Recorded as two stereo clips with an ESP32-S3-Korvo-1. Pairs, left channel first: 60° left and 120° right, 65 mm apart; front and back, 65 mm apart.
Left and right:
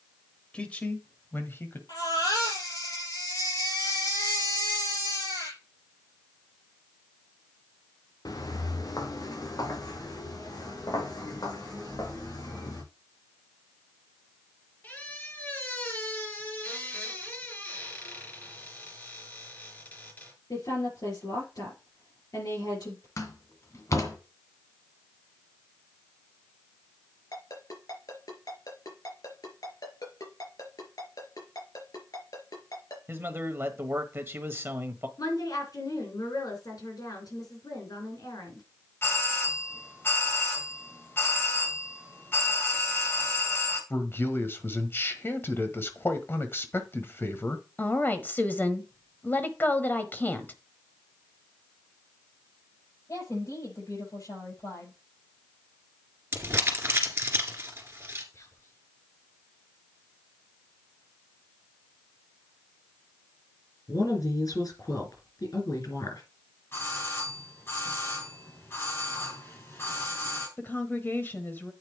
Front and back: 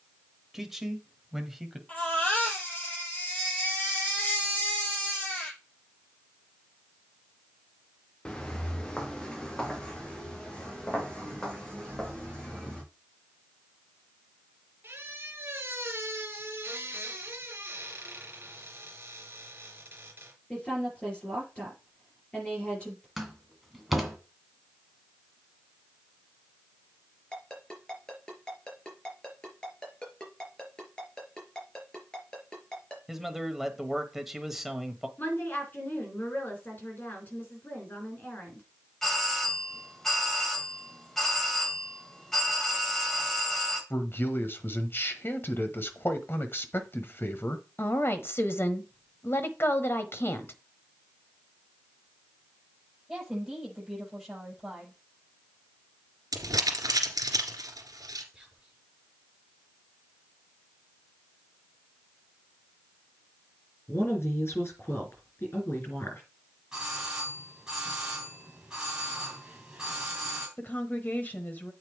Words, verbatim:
Kichi, when he could They found the place locked up, and they had to His mother let the work that she was sewing fall. Monday afternoon, Marilla sent her down to Missus Lynde's on an errand. Virgilius was enchanted at this quite unexpected favor. All right, Susan. Let it go that I can't. Yes, indeed, the beautiful shell replied. One of these was Quilp, the ugly dwarf. The congregation is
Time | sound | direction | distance
0.5 | a man speaking | 100° left | 1.2 m
1.9 | a baby crying | 70° left | 5.5 m
8.2 | footsteps | 75° left | 1.4 m
14.8 | a squeak | 120° left | 3.5 m
20.5 | a woman speaking | 70° left | 6 m
23.2 | a door slam | 90° left | 1.9 m
27.3 | a ringtone | 75° left | 3.5 m
33.1 | a man speaking | 95° right | 1.2 m
35.2 | a woman speaking | 55° left | 4 m
39.0 | a doorbell | 80° left | 2 m
43.9 | a man speaking | 30° left | 1.2 m
47.8 | a woman speaking | 20° left | 1.1 m
53.1 | a woman speaking | 95° left | 6.5 m
56.3 | crumpling | 175° right | 2 m
58.3 | whispering | 95° left | 5 m
63.9 | a woman speaking | 45° left | 3.5 m
66.7 | a doorbell | 100° left | 3 m
70.6 | a woman speaking | 35° left | 1.2 m